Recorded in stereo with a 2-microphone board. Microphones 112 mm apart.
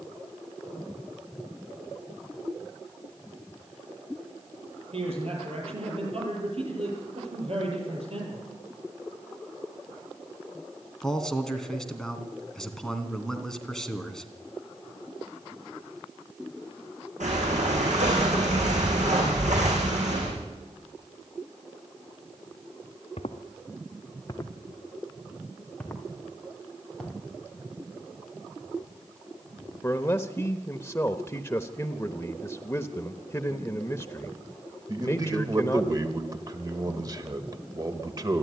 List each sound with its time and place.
4.9 s a man speaking: 60° right (ahead or behind), 9 m
11.0 s a man speaking: 5° left (ahead or behind), 2.5 m
17.2 s breathing: 90° right, 7 m
23.2 s footsteps: 70° left (ahead or behind), 1.7 m; by 29.7 s centre (ahead or behind), 9 m
29.8 s a man speaking: 20° left (ahead or behind), 1.0 m
34.9 s a man speaking: 35° right (ahead or behind), 1.7 m